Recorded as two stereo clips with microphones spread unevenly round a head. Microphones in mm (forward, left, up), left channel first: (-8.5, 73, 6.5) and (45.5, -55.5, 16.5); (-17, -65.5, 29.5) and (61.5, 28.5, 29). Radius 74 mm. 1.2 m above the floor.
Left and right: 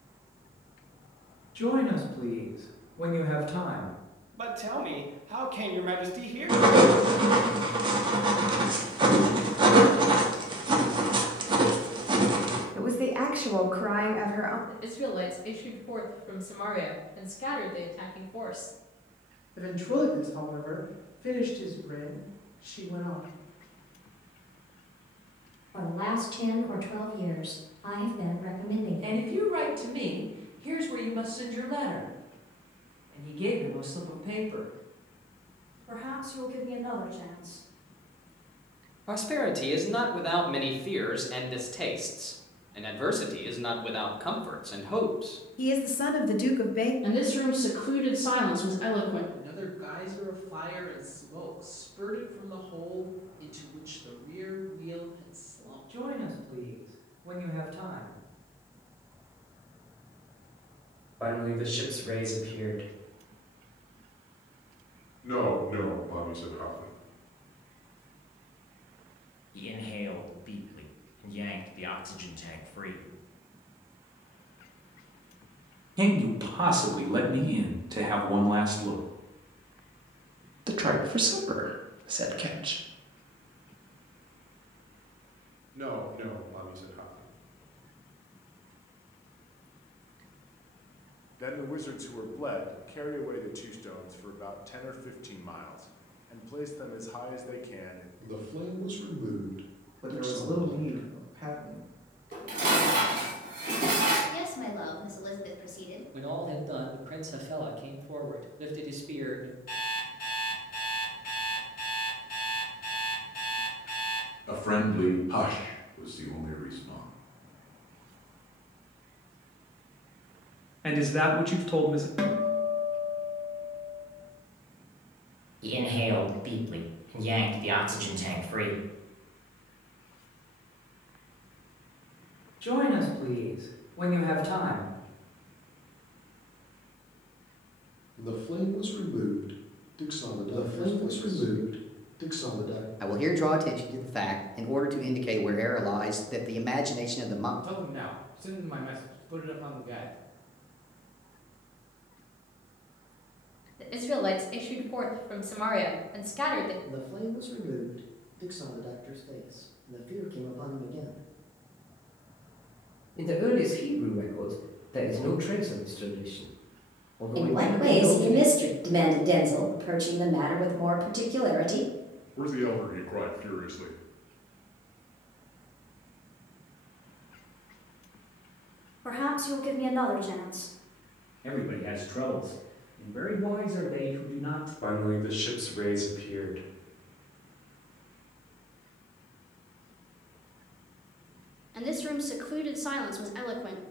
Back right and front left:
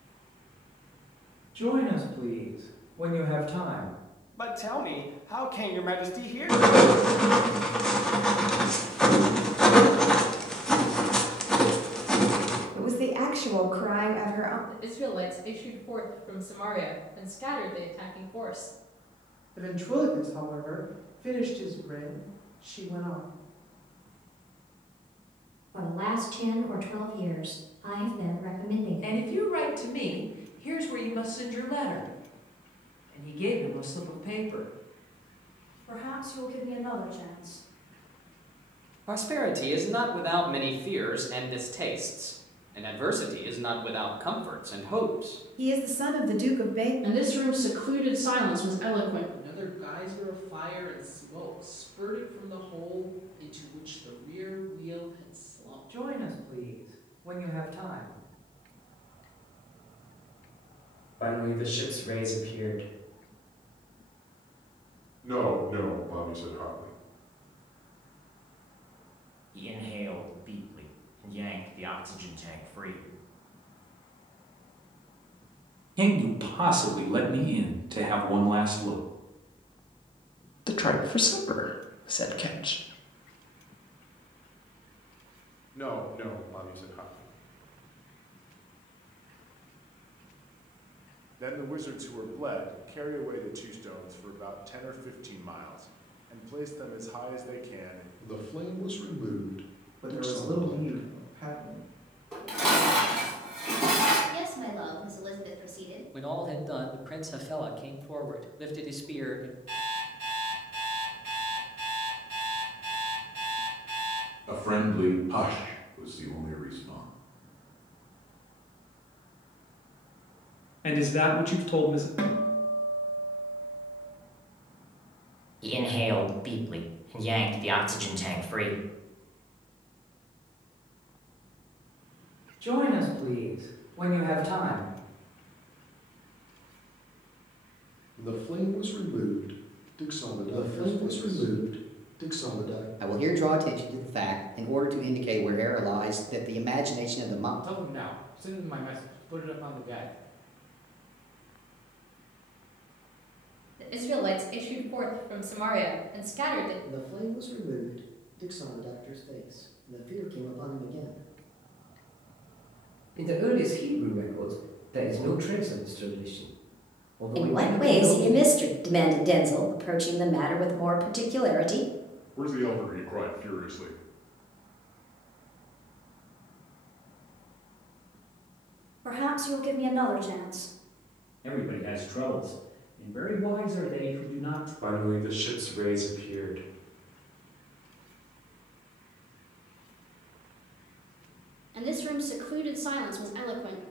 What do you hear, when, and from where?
1.6 s a man speaking: 105° left, 1.2 m
4.4 s a man speaking: 75° right, 0.6 m
6.5 s writing: 50° right, 0.5 m
12.8 s a woman speaking: 15° left, 0.9 m
14.7 s a woman speaking: 155° left, 1.3 m
19.6 s a woman speaking: 135° left, 1.1 m
25.7 s a woman speaking: 50° left, 1.7 m
29.0 s a woman speaking: 125° right, 0.9 m
35.9 s a woman speaking: 135° right, 1.2 m
39.1 s a man speaking: 45° left, 0.6 m
45.6 s a woman speaking: 85° left, 0.6 m
47.0 s a woman speaking: 60° left, 0.6 m
49.3 s a woman speaking: 5° left, 0.8 m
55.9 s a man speaking: 20° right, 0.8 m
61.2 s a man speaking: 165° right, 1.9 m
65.2 s a man speaking: 115° left, 1.5 m
69.5 s a man speaking: 125° left, 0.6 m
76.0 s a man speaking: 5° right, 0.9 m
80.7 s a woman speaking: 110° right, 0.5 m
85.7 s a man speaking: 55° right, 0.7 m
91.4 s a man speaking: 80° left, 0.5 m
98.2 s a man speaking: 50° right, 0.9 m
100.0 s a man speaking: 5° right, 1.2 m
102.3 s dishes clattering: 35° right, 1.2 m
104.3 s a woman speaking: 95° left, 0.9 m
106.1 s a man speaking: 40° right, 0.7 m
109.7 s an alarm clock: 95° left, 1.5 m
114.5 s a man speaking: 95° left, 1.2 m
120.8 s a man speaking: 160° right, 0.7 m
122.2 s a guitar: straight ahead, 0.6 m
125.6 s a man speaking: 45° right, 0.9 m
132.6 s a man speaking: 110° left, 1.6 m
138.2 s a man speaking: 155° left, 0.7 m
140.5 s a man speaking: 170° left, 0.9 m
143.0 s a man speaking: 30° left, 0.6 m
147.6 s a man speaking: 10° right, 0.6 m
153.8 s a woman speaking: 30° left, 1.0 m
156.8 s a man speaking: 10° left, 1.3 m
163.2 s a man speaking: 50° left, 0.7 m
167.3 s a woman speaking: 40° right, 0.6 m
172.4 s a man speaking: 145° left, 0.8 m
179.1 s a woman speaking: 40° left, 0.8 m
181.4 s a man speaking: 175° left, 0.6 m
184.8 s a man speaking: 80° left, 1.1 m
191.7 s a woman speaking: 25° left, 0.7 m